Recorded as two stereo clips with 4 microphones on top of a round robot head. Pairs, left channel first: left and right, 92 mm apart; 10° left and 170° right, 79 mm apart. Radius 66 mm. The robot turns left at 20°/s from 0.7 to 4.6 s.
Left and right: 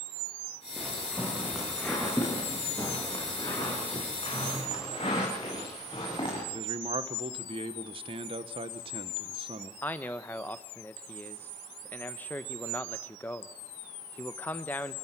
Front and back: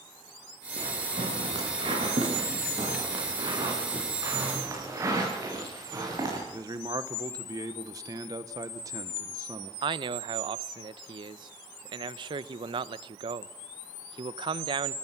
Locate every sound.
0.8 s footsteps: 170° right, 6.5 m; by 6.4 s 145° left, 7.5 m
6.5 s a man speaking: 120° right, 1.0 m
9.8 s a man speaking: 165° left, 0.7 m